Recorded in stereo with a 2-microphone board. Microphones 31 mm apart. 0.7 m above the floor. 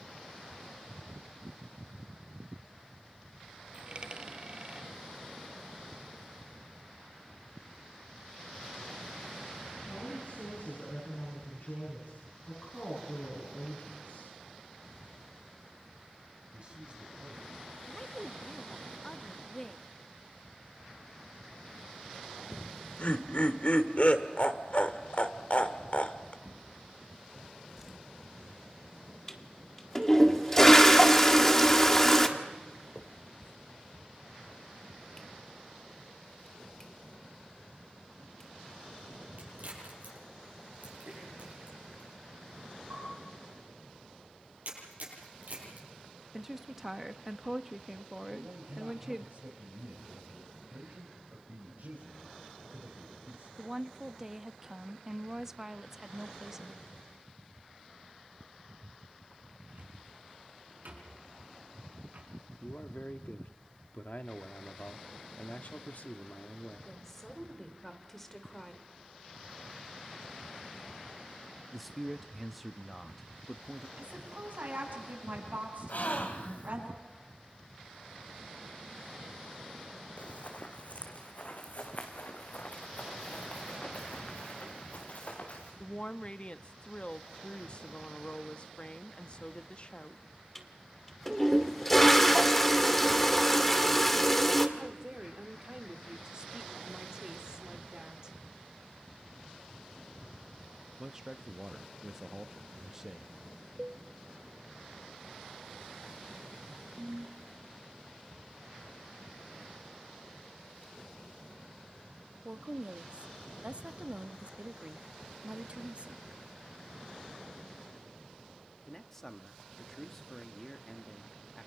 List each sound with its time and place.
3.7 s a dropped coin: 30° right (ahead or behind), 1.5 m
9.8 s a woman speaking: 85° left, 6.5 m
16.5 s a man speaking: 40° right (ahead or behind), 5 m
17.9 s a woman speaking: 15° left (ahead or behind), 0.5 m
22.5 s laughter: 50° left (ahead or behind), 1.7 m
26.4 s a drawer: 5° right (ahead or behind), 3 m
29.3 s a toilet flushing: 10° left (ahead or behind), 1.7 m
33.0 s a finger snap: 20° left (ahead or behind), 1.7 m
39.4 s a crack: 65° right (ahead or behind), 9.5 m
46.3 s a woman speaking: 15° right (ahead or behind), 0.7 m
48.3 s a man speaking: 80° right, 3.5 m
53.6 s a woman speaking: 15° right (ahead or behind), 0.5 m
59.7 s a cupboard door: 85° right, 5.5 m
62.6 s a man speaking: 60° left (ahead or behind), 1.2 m
66.8 s a woman speaking: 5° left (ahead or behind), 2.5 m
71.7 s a man speaking: centre (ahead or behind), 0.6 m
74.0 s a woman speaking: 65° right (ahead or behind), 6.5 m
75.9 s a gasp: 75° left (ahead or behind), 2.5 m
80.2 s running footsteps: 55° left (ahead or behind), 2.5 m; by 85.7 s 50° left (ahead or behind), 5.5 m
85.8 s a woman speaking: 35° left (ahead or behind), 0.7 m
90.5 s a toilet flushing: 10° left (ahead or behind), 1.9 m
94.8 s a woman speaking: 30° right (ahead or behind), 1.4 m
101.0 s a man speaking: 20° right (ahead or behind), 0.5 m
103.8 s a cowbell: 45° right (ahead or behind), 1.4 m
107.0 s a ringtone: 15° right (ahead or behind), 1.3 m
112.5 s a woman speaking: 45° right (ahead or behind), 0.7 m
118.9 s a man speaking: 10° left (ahead or behind), 1.0 m